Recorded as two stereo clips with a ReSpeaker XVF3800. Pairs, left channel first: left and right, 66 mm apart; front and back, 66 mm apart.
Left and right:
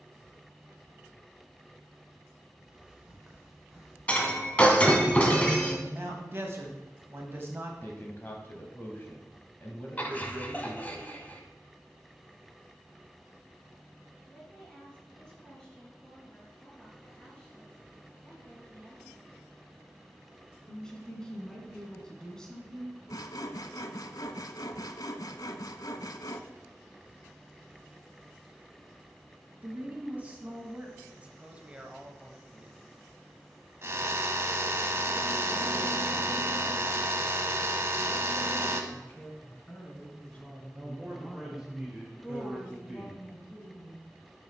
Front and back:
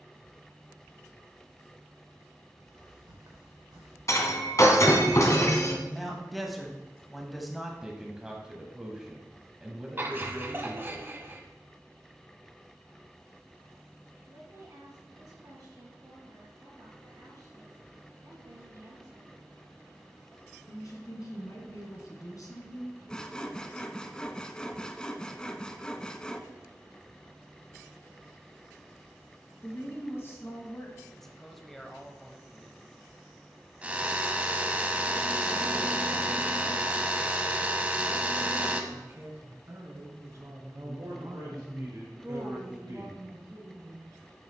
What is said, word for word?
In the mount desert, one does not take and cock to the ocean. And what if there's really an ocean? Whitney asked this question for her coworker Ashley, and Whitney answered. Don't you think he might be able to do something? The reading was small words. Suppose we are all going to read. No more words needed. Better it will be.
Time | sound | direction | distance
2.6 | footsteps | 160° right | 3.5 m
4.1 | breaking glass | 25° left | 1.3 m
5.7 | a man speaking | 90° right | 1.3 m
7.8 | a man speaking | 110° left | 1.5 m
10.0 | laughter | 145° left | 1.3 m
14.3 | a woman speaking | 170° left | 4 m
20.7 | a woman speaking | 10° left | 2 m
23.1 | sawing | 75° left | 0.6 m
29.6 | a woman speaking | 30° right | 1.8 m
31.2 | a man speaking | 75° right | 1.0 m
33.8 | a drill | 115° right | 0.9 m
38.9 | a man speaking | 155° left | 2 m
40.9 | a man speaking | 175° right | 3.5 m
42.2 | a woman speaking | 125° left | 1.4 m